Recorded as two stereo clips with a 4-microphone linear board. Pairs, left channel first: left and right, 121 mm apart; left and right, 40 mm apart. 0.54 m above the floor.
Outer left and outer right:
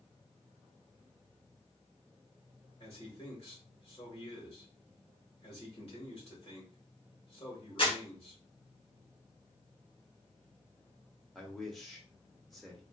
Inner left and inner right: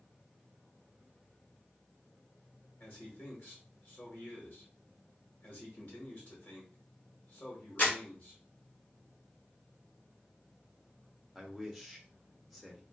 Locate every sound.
2.8 s a man speaking: 55° left (ahead or behind), 1.8 m
7.8 s crumpling: 50° left (ahead or behind), 1.3 m
11.3 s a man speaking: centre (ahead or behind), 0.8 m